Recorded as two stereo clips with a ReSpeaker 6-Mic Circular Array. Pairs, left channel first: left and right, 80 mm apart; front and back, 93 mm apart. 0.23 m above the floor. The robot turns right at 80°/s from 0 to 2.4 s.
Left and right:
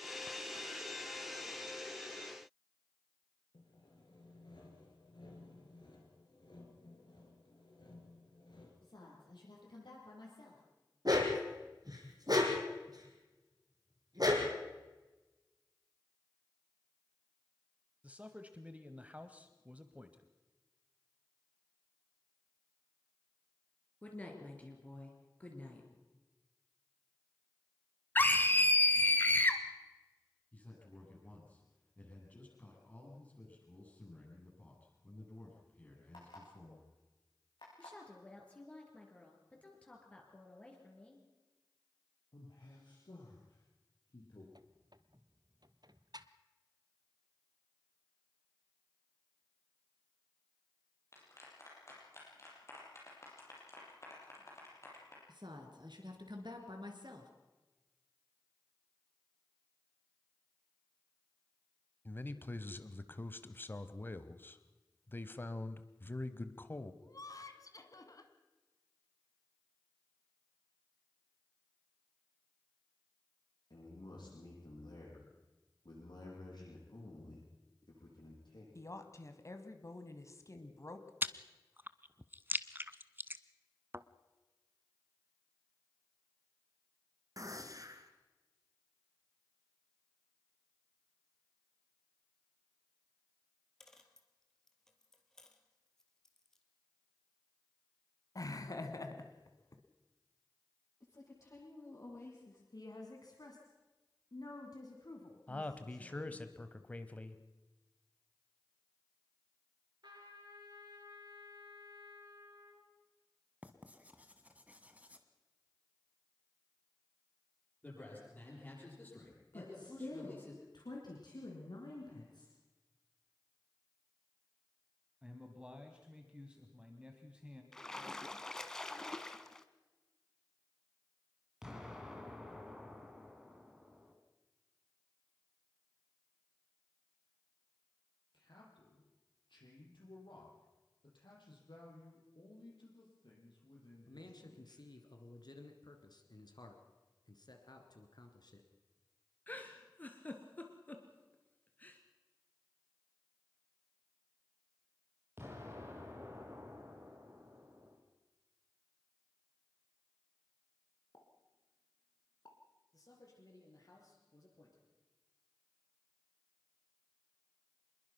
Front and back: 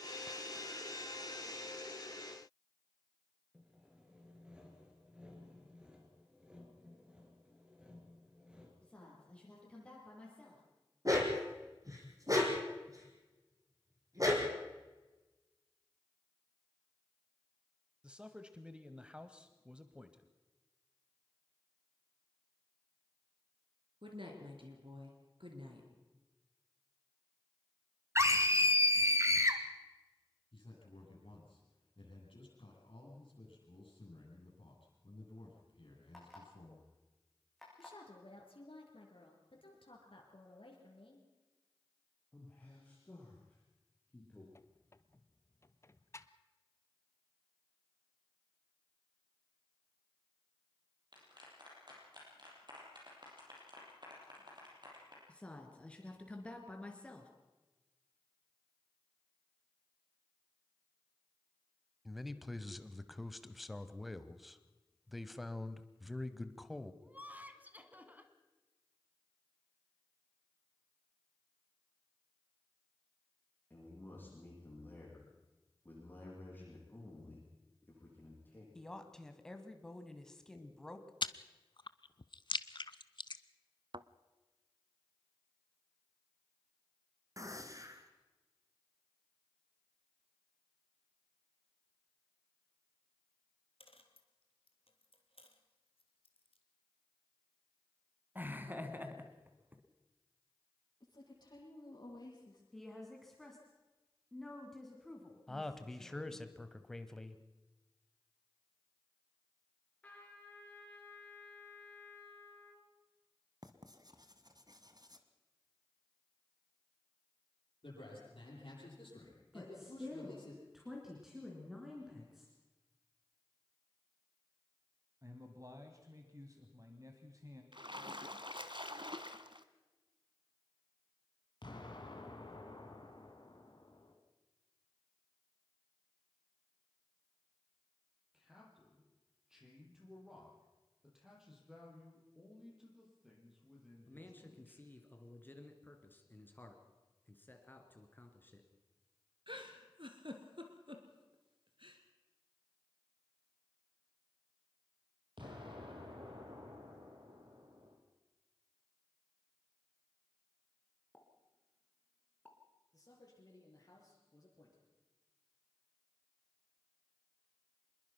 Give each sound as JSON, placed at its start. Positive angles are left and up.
{"t": 3.5, "sound": "sawing", "azimuth_deg": 100, "distance_m": 4.0}
{"t": 8.8, "sound": "a woman speaking", "azimuth_deg": 80, "distance_m": 9.5}
{"t": 11.1, "sound": "a dog barking", "azimuth_deg": -125, "distance_m": 4.0}
{"t": 18.0, "sound": "a man speaking", "azimuth_deg": -125, "distance_m": 1.1}
{"t": 24.0, "sound": "a woman speaking", "azimuth_deg": 160, "distance_m": 4.5}
{"t": 28.1, "sound": "a scream", "azimuth_deg": 140, "distance_m": 1.5}
{"t": 30.5, "sound": "a man speaking", "azimuth_deg": 20, "distance_m": 8.5}
{"t": 36.1, "sound": "an alarm clock", "azimuth_deg": 90, "distance_m": 8.0}
{"t": 37.8, "sound": "a woman speaking", "azimuth_deg": 15, "distance_m": 5.0}
{"t": 42.3, "sound": "a man speaking", "azimuth_deg": 70, "distance_m": 4.5}
{"t": 44.5, "sound": "a squeak", "azimuth_deg": -60, "distance_m": 0.8}
{"t": 51.1, "sound": "a clap", "azimuth_deg": 140, "distance_m": 6.0}
{"t": 55.3, "sound": "a woman speaking", "azimuth_deg": -75, "distance_m": 3.5}
{"t": 62.0, "sound": "a man speaking", "azimuth_deg": 95, "distance_m": 1.0}
{"t": 67.0, "sound": "laughter", "azimuth_deg": 110, "distance_m": 2.0}
{"t": 73.7, "sound": "a man speaking", "azimuth_deg": 70, "distance_m": 10.0}
{"t": 78.8, "sound": "a woman speaking", "azimuth_deg": 80, "distance_m": 1.7}
{"t": 81.2, "sound": "chewing", "azimuth_deg": -30, "distance_m": 0.7}
{"t": 83.9, "sound": "a thud", "azimuth_deg": -150, "distance_m": 0.6}
{"t": 87.4, "sound": "a gunshot", "azimuth_deg": -130, "distance_m": 1.9}
{"t": 93.8, "sound": "a dropped coin", "azimuth_deg": 5, "distance_m": 2.0}
{"t": 98.3, "sound": "laughter", "azimuth_deg": 115, "distance_m": 2.0}
{"t": 101.0, "sound": "a woman speaking", "azimuth_deg": 40, "distance_m": 10.0}
{"t": 102.7, "sound": "a woman speaking", "azimuth_deg": 85, "distance_m": 2.5}
{"t": 105.5, "sound": "a man speaking", "azimuth_deg": 75, "distance_m": 1.3}
{"t": 110.0, "sound": "a trumpet", "azimuth_deg": -75, "distance_m": 4.5}
{"t": 113.6, "sound": "writing", "azimuth_deg": -155, "distance_m": 1.5}
{"t": 117.8, "sound": "a man speaking", "azimuth_deg": 20, "distance_m": 8.5}
{"t": 119.5, "sound": "a woman speaking", "azimuth_deg": 95, "distance_m": 3.5}
{"t": 125.2, "sound": "a man speaking", "azimuth_deg": -160, "distance_m": 2.0}
{"t": 127.7, "sound": "a splash", "azimuth_deg": 170, "distance_m": 1.0}
{"t": 131.6, "sound": "an explosion", "azimuth_deg": -10, "distance_m": 2.5}
{"t": 138.3, "sound": "a man speaking", "azimuth_deg": 95, "distance_m": 7.0}
{"t": 144.1, "sound": "a man speaking", "azimuth_deg": 70, "distance_m": 3.0}
{"t": 149.5, "sound": "a giggle", "azimuth_deg": 155, "distance_m": 2.0}
{"t": 155.4, "sound": "an explosion", "azimuth_deg": -150, "distance_m": 3.5}
{"t": 161.1, "sound": "a pop", "azimuth_deg": 70, "distance_m": 2.5}
{"t": 162.9, "sound": "a man speaking", "azimuth_deg": 50, "distance_m": 6.0}